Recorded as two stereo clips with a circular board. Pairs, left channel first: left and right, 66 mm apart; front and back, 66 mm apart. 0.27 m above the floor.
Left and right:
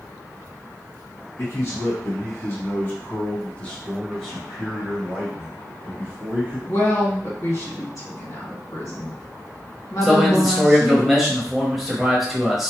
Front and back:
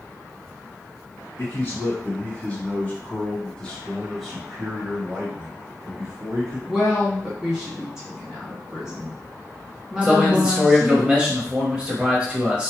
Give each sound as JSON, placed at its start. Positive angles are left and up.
{"t": 1.4, "sound": "a man speaking", "azimuth_deg": 50, "distance_m": 1.8}
{"t": 6.7, "sound": "a woman speaking", "azimuth_deg": 100, "distance_m": 2.0}
{"t": 10.0, "sound": "a man speaking", "azimuth_deg": -165, "distance_m": 1.0}